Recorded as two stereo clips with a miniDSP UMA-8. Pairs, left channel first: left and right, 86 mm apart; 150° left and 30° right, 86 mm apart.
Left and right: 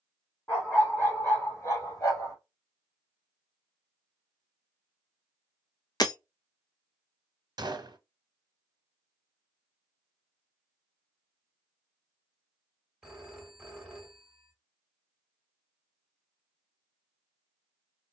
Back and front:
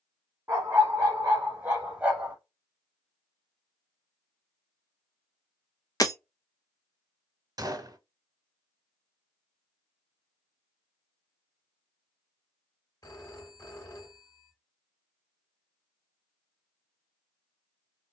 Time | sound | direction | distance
0.5 | a dog barking | 25° left | 2.5 m
6.0 | breaking glass | 115° left | 0.6 m
7.6 | a gunshot | 65° right | 0.6 m
13.0 | a phone ringing | 165° right | 1.7 m